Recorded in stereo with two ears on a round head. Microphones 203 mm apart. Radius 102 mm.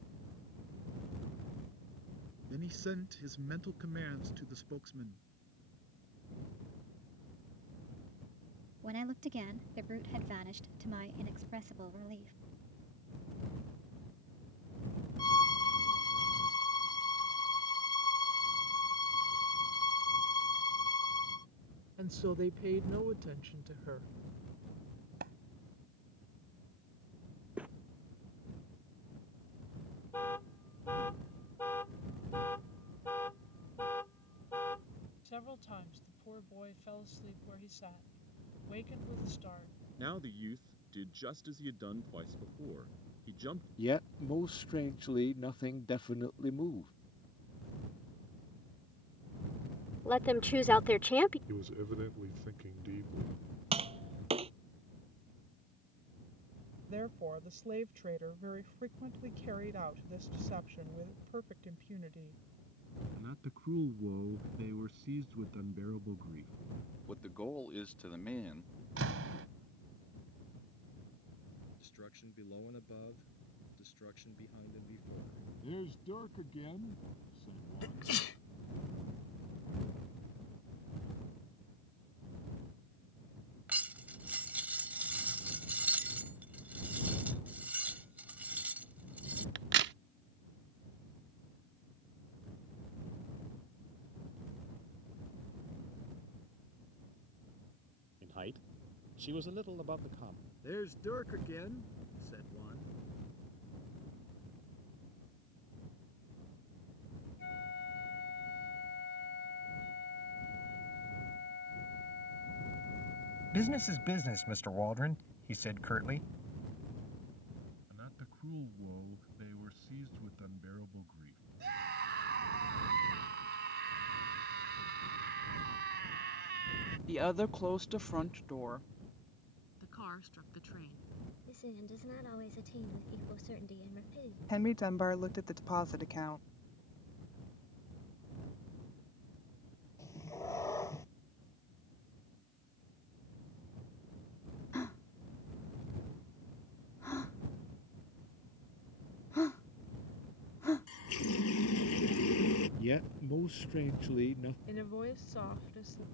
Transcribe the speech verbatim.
Then he sent his mental commands to the spokesman. When I looked again, the brute had vanished, to my inexpressible relief. And so they paid no attention to her. Several times the poor boy fell asleep where he sat, wakened with a start. Now the youth did just as he had done twice before. He jumped. Yet, most strangely, nothing definitely moved. Let them choose out their champion. He was evidently thinking deeply. Therefore, the slave trader very frequently carried out this deception with perfect impunity. And at the cruel woe, they were seized with unbearable grief. What the goal is to the man, destruction below and above, destruction behind and before. There's Dirk again, said one. Height, she was a little above the common. There's Dirk again, said one. Business is business, Mister Waldron, he said curtly. And at the cruel woe, they were seized with unbearable grief. The other closed the front door. The car struck the train. This end is not always attained with equal certainty and rapidity. Henry Dunbar looked at the deposit account. Yet, most strangely, nothing. In a voice soft as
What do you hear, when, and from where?
2.5 s a man speaking: 50° right (ahead or behind)
8.8 s a woman speaking: 30° right (ahead or behind)
15.2 s a violin: 20° left (ahead or behind)
22.0 s a woman speaking: 60° right (ahead or behind)
25.2 s a splash: 40° right (ahead or behind)
27.6 s footsteps: 5° right (ahead or behind)
30.1 s an alarm: 10° left (ahead or behind)
35.2 s a woman speaking: 30° left (ahead or behind)
40.0 s a man speaking: 20° right (ahead or behind)
43.8 s a man speaking: 20° left (ahead or behind)
50.0 s a woman speaking: 10° left (ahead or behind)
51.5 s a man speaking: 55° right (ahead or behind)
53.7 s tapping: 25° right (ahead or behind)
56.9 s a woman speaking: 40° right (ahead or behind)
63.2 s a man speaking: 50° right (ahead or behind)
67.1 s a man speaking: 5° left (ahead or behind)
69.0 s a door slam: 65° right (ahead or behind)
71.8 s a man speaking: 65° left (ahead or behind)
75.6 s a man speaking: 25° left (ahead or behind)
77.8 s a sneeze: 65° left (ahead or behind)
83.7 s cutlery clinking: 10° right (ahead or behind)
89.5 s a crack: 50° right (ahead or behind)
98.2 s a man speaking: 35° right (ahead or behind)
100.6 s a man speaking: 10° left (ahead or behind)
107.4 s a flute: 50° left (ahead or behind)
113.5 s a man speaking: 10° left (ahead or behind)
117.9 s a man speaking: 65° right (ahead or behind)
121.6 s a scream: 45° right (ahead or behind)
127.1 s a woman speaking: centre (ahead or behind)
129.8 s a woman speaking: 85° left
131.5 s a woman speaking: 50° left (ahead or behind)
134.5 s a woman speaking: 20° left (ahead or behind)
140.0 s a cat meowing: 15° left (ahead or behind)
144.7 s a gasp: 10° left (ahead or behind)
150.9 s a running tap: 70° left (ahead or behind)
152.8 s a man speaking: 60° left (ahead or behind)
154.7 s a woman speaking: 60° left (ahead or behind)